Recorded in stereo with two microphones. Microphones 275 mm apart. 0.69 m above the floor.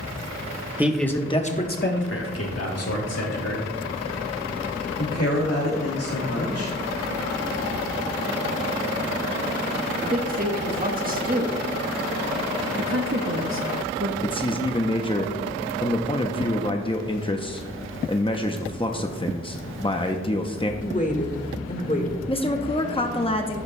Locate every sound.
0.8 s a man speaking: 5° right (ahead or behind), 1.0 m; by 3.6 s 70° left (ahead or behind), 2.5 m
5.0 s a woman speaking: 65° left (ahead or behind), 1.9 m
10.0 s a man speaking: 30° right (ahead or behind), 1.2 m
12.8 s a woman speaking: 50° right (ahead or behind), 0.8 m
14.2 s a man speaking: 20° left (ahead or behind), 0.6 m
20.8 s a woman speaking: 30° left (ahead or behind), 1.6 m
22.3 s a woman speaking: 20° left (ahead or behind), 0.8 m